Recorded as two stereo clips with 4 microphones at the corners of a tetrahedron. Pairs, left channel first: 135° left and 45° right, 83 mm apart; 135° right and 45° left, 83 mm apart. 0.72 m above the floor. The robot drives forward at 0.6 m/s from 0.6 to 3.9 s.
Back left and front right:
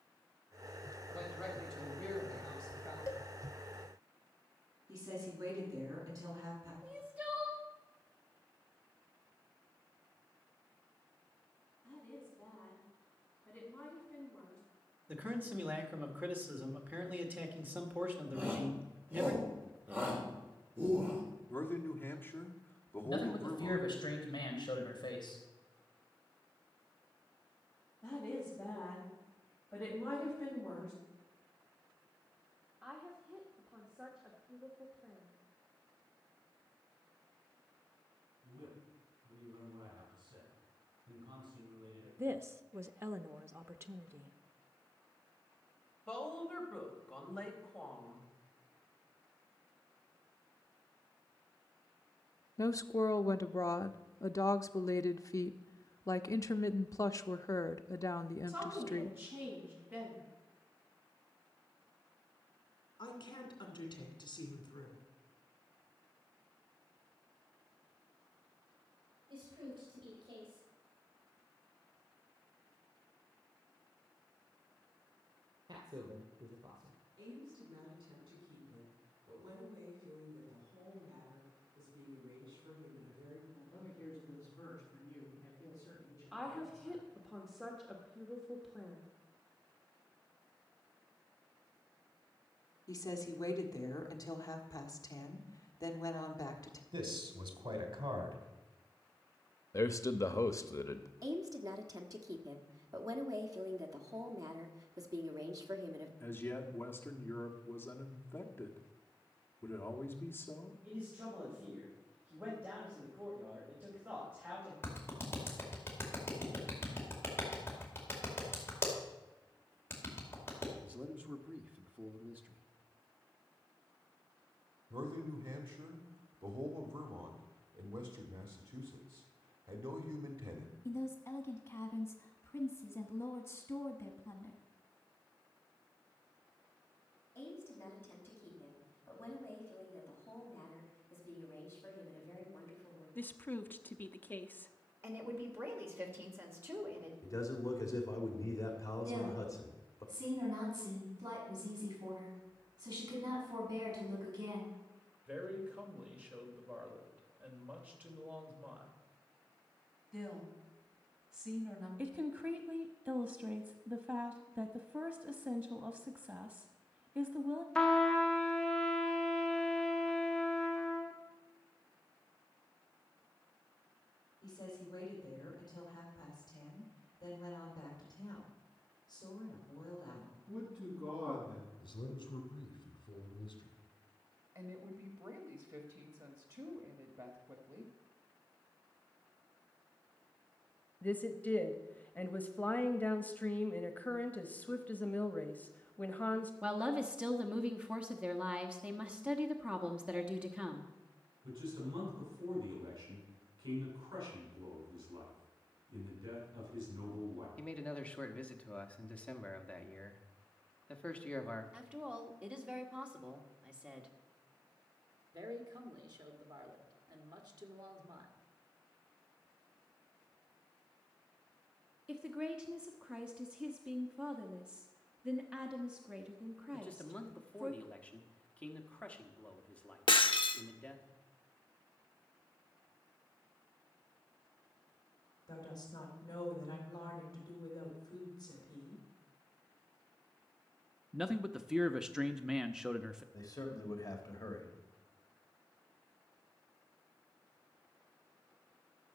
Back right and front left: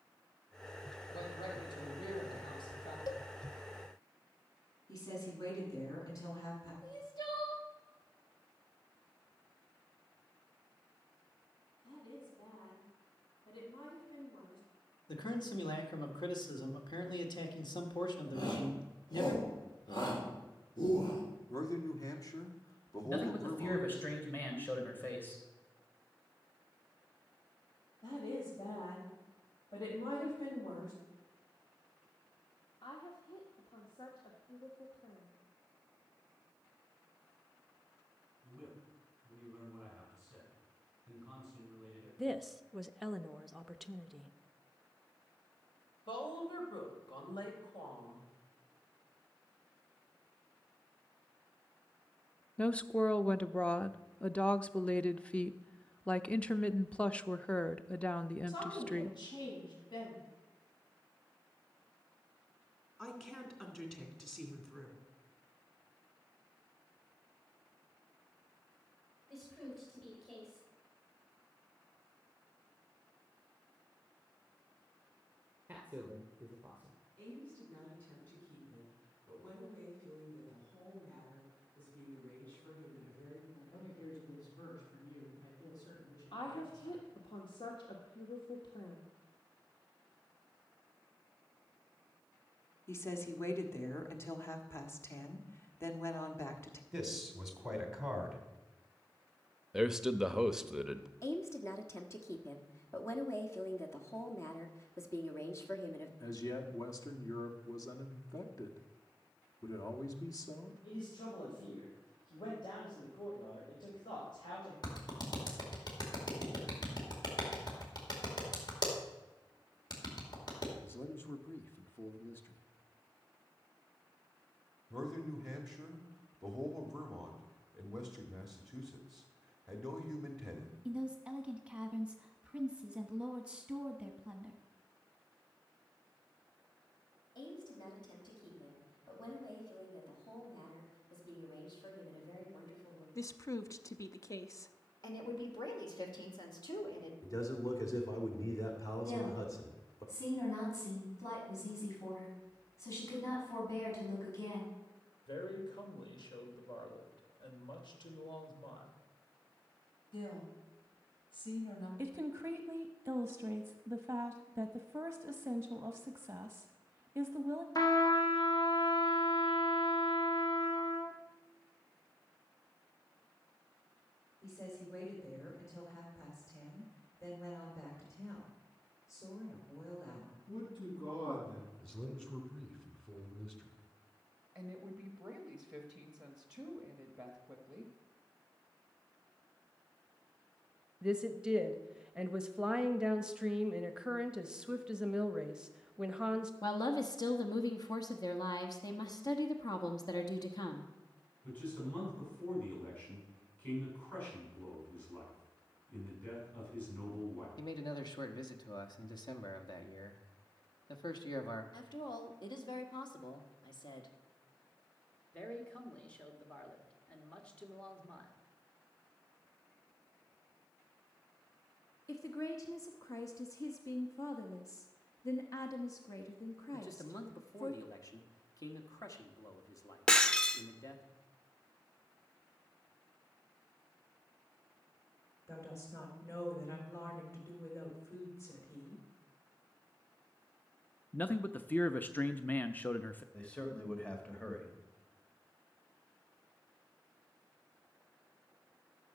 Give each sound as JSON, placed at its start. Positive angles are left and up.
{"t": 1.1, "sound": "a man speaking", "azimuth_deg": -140, "distance_m": 4.0}
{"t": 3.1, "sound": "a cowbell", "azimuth_deg": -170, "distance_m": 1.1}
{"t": 4.9, "sound": "a woman speaking", "azimuth_deg": -90, "distance_m": 6.0}
{"t": 6.8, "sound": "crying", "azimuth_deg": -115, "distance_m": 1.8}
{"t": 11.8, "sound": "a woman speaking", "azimuth_deg": -150, "distance_m": 6.0}
{"t": 15.1, "sound": "a man speaking", "azimuth_deg": -115, "distance_m": 1.9}
{"t": 18.3, "sound": "a shout", "azimuth_deg": -110, "distance_m": 2.5}
{"t": 21.5, "sound": "a man speaking", "azimuth_deg": -165, "distance_m": 1.8}
{"t": 23.1, "sound": "a man speaking", "azimuth_deg": 160, "distance_m": 3.0}
{"t": 28.0, "sound": "a woman speaking", "azimuth_deg": -150, "distance_m": 4.5}
{"t": 32.8, "sound": "a woman speaking", "azimuth_deg": -125, "distance_m": 1.5}
{"t": 38.4, "sound": "a man speaking", "azimuth_deg": -40, "distance_m": 4.5}
{"t": 42.2, "sound": "a woman speaking", "azimuth_deg": -40, "distance_m": 0.7}
{"t": 46.1, "sound": "a woman speaking", "azimuth_deg": -145, "distance_m": 3.0}
{"t": 52.6, "sound": "a woman speaking", "azimuth_deg": 155, "distance_m": 0.6}
{"t": 58.5, "sound": "a woman speaking", "azimuth_deg": -110, "distance_m": 5.0}
{"t": 63.0, "sound": "a woman speaking", "azimuth_deg": 140, "distance_m": 2.5}
{"t": 69.3, "sound": "a woman speaking", "azimuth_deg": -45, "distance_m": 3.5}
{"t": 75.7, "sound": "a man speaking", "azimuth_deg": -20, "distance_m": 2.0}
{"t": 77.2, "sound": "a woman speaking", "azimuth_deg": -65, "distance_m": 7.0}
{"t": 83.5, "sound": "a man speaking", "azimuth_deg": -165, "distance_m": 4.5}
{"t": 86.3, "sound": "a woman speaking", "azimuth_deg": -135, "distance_m": 1.4}
{"t": 92.9, "sound": "a woman speaking", "azimuth_deg": 170, "distance_m": 1.5}
{"t": 96.9, "sound": "a man speaking", "azimuth_deg": -40, "distance_m": 2.5}
{"t": 99.7, "sound": "a man speaking", "azimuth_deg": 125, "distance_m": 0.7}
{"t": 101.2, "sound": "a woman speaking", "azimuth_deg": -85, "distance_m": 1.4}
{"t": 106.2, "sound": "a man speaking", "azimuth_deg": -165, "distance_m": 1.6}
{"t": 110.8, "sound": "a man speaking", "azimuth_deg": -110, "distance_m": 3.5}
{"t": 114.8, "sound": "a clap", "azimuth_deg": -165, "distance_m": 2.5}
{"t": 120.8, "sound": "a man speaking", "azimuth_deg": -100, "distance_m": 1.1}
{"t": 124.9, "sound": "a man speaking", "azimuth_deg": -40, "distance_m": 1.5}
{"t": 130.8, "sound": "a woman speaking", "azimuth_deg": 115, "distance_m": 1.1}
{"t": 137.3, "sound": "a woman speaking", "azimuth_deg": -160, "distance_m": 5.0}
{"t": 143.2, "sound": "a woman speaking", "azimuth_deg": -170, "distance_m": 0.7}
{"t": 145.0, "sound": "a woman speaking", "azimuth_deg": -105, "distance_m": 2.5}
{"t": 147.2, "sound": "a man speaking", "azimuth_deg": 180, "distance_m": 2.5}
{"t": 149.1, "sound": "a woman speaking", "azimuth_deg": -80, "distance_m": 6.0}
{"t": 155.3, "sound": "a man speaking", "azimuth_deg": -115, "distance_m": 2.5}
{"t": 160.1, "sound": "a woman speaking", "azimuth_deg": -130, "distance_m": 4.0}
{"t": 162.0, "sound": "a woman speaking", "azimuth_deg": 5, "distance_m": 0.9}
{"t": 167.8, "sound": "a trumpet", "azimuth_deg": -150, "distance_m": 1.4}
{"t": 174.4, "sound": "a woman speaking", "azimuth_deg": 175, "distance_m": 4.0}
{"t": 180.5, "sound": "a man speaking", "azimuth_deg": -120, "distance_m": 5.5}
{"t": 181.8, "sound": "a man speaking", "azimuth_deg": 145, "distance_m": 2.5}
{"t": 184.6, "sound": "a woman speaking", "azimuth_deg": -30, "distance_m": 1.2}
{"t": 191.0, "sound": "a woman speaking", "azimuth_deg": 110, "distance_m": 0.9}
{"t": 196.6, "sound": "a woman speaking", "azimuth_deg": -120, "distance_m": 1.1}
{"t": 201.4, "sound": "a man speaking", "azimuth_deg": -65, "distance_m": 6.5}
{"t": 207.6, "sound": "a man speaking", "azimuth_deg": -150, "distance_m": 1.2}
{"t": 211.7, "sound": "a woman speaking", "azimuth_deg": -120, "distance_m": 1.6}
{"t": 215.3, "sound": "a man speaking", "azimuth_deg": -60, "distance_m": 1.7}
{"t": 222.1, "sound": "a woman speaking", "azimuth_deg": -120, "distance_m": 1.0}
{"t": 226.7, "sound": "a man speaking", "azimuth_deg": -155, "distance_m": 1.4}
{"t": 230.1, "sound": "breaking glass", "azimuth_deg": 145, "distance_m": 0.6}
{"t": 235.5, "sound": "a woman speaking", "azimuth_deg": 175, "distance_m": 4.0}
{"t": 241.1, "sound": "a man speaking", "azimuth_deg": -115, "distance_m": 0.5}
{"t": 243.3, "sound": "a man speaking", "azimuth_deg": 155, "distance_m": 1.7}